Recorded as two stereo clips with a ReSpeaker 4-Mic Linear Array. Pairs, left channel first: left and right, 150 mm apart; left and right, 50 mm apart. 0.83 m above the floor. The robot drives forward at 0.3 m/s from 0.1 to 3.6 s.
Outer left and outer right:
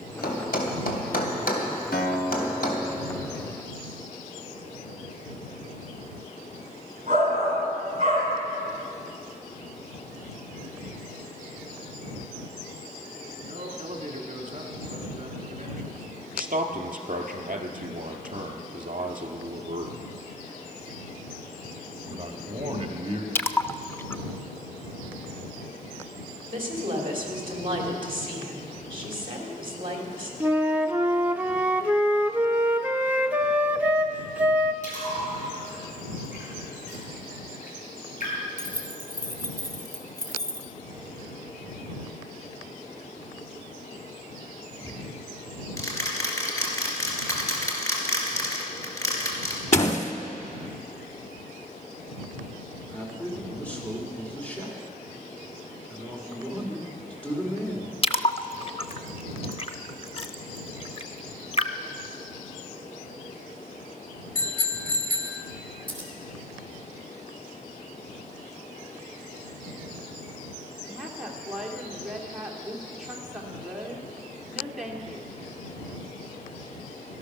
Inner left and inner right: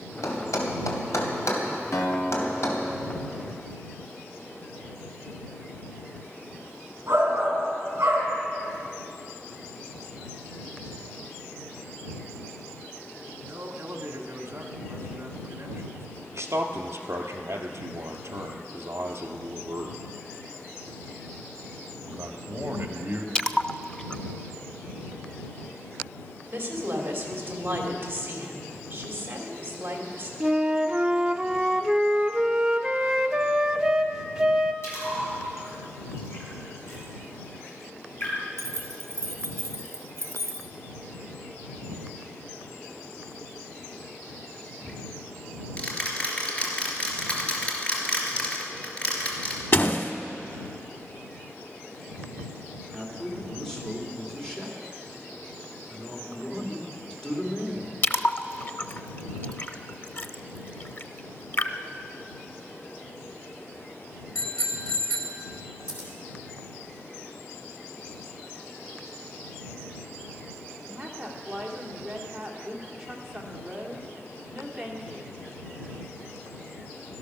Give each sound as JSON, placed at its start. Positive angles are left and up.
{"t": 0.2, "sound": "a thud", "side_deg": 85, "distance_m": 2.5}
{"t": 1.9, "sound": "a guitar", "side_deg": 80, "distance_m": 3.0}
{"t": 7.1, "sound": "a shout", "side_deg": -50, "distance_m": 6.0}
{"t": 13.4, "sound": "a man speaking", "side_deg": -55, "distance_m": 1.7}
{"t": 16.3, "sound": "a man speaking", "side_deg": -65, "distance_m": 1.8}
{"t": 22.0, "sound": "a man speaking", "side_deg": -40, "distance_m": 1.9}
{"t": 23.4, "sound": "a splash", "side_deg": 15, "distance_m": 0.5}
{"t": 26.5, "sound": "a woman speaking", "side_deg": -35, "distance_m": 3.0}
{"t": 30.4, "sound": "a flute", "side_deg": -10, "distance_m": 0.8}
{"t": 34.8, "sound": "a splash", "side_deg": 55, "distance_m": 7.0}
{"t": 38.6, "sound": "keys jangling", "side_deg": -60, "distance_m": 2.0}
{"t": 44.8, "sound": "ticking", "side_deg": 20, "distance_m": 3.0}
{"t": 49.7, "sound": "a door slam", "side_deg": 50, "distance_m": 1.1}
{"t": 52.9, "sound": "a man speaking", "side_deg": 10, "distance_m": 3.0}
{"t": 58.0, "sound": "a splash", "side_deg": 40, "distance_m": 0.7}
{"t": 64.3, "sound": "a bicycle bell", "side_deg": 85, "distance_m": 2.0}
{"t": 65.9, "sound": "scissors", "side_deg": 80, "distance_m": 3.0}
{"t": 70.8, "sound": "a woman speaking", "side_deg": -5, "distance_m": 2.5}